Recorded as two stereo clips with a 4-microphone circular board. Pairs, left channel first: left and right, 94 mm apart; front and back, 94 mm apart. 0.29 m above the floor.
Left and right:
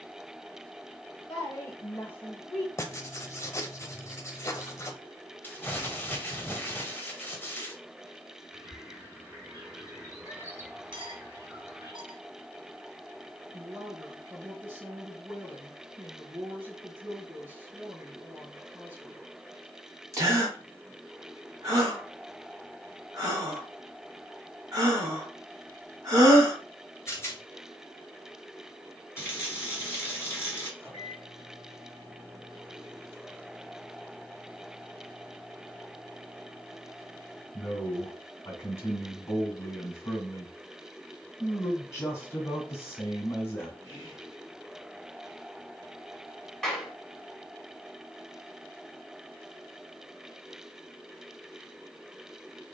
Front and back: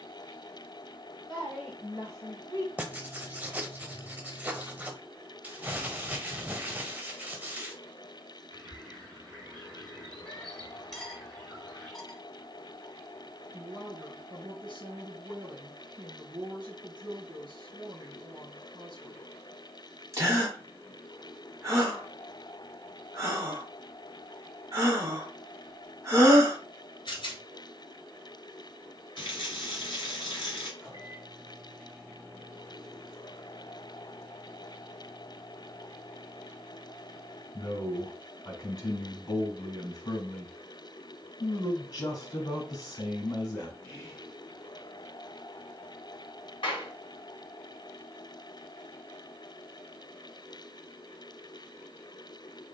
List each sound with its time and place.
1.3 s a woman speaking: 25° left, 2.5 m; by 2.7 s 40° left, 1.3 m
2.8 s writing: 120° left, 0.7 m
5.4 s crumpling: 130° left, 0.9 m
8.5 s a bird: 145° right, 3 m
10.9 s cutlery clinking: 90° right, 1.3 m
13.5 s a woman speaking: 155° right, 2 m
20.1 s a gasp: 130° right, 1.6 m
27.1 s a rattle: 30° left, 1.2 m
29.2 s a running tap: 30° left, 1.7 m
30.8 s a microwave: 145° right, 3 m
37.5 s a man speaking: 35° left, 1.7 m
43.8 s whispering: 50° left, 2.0 m
46.6 s a clap: 5° left, 1.6 m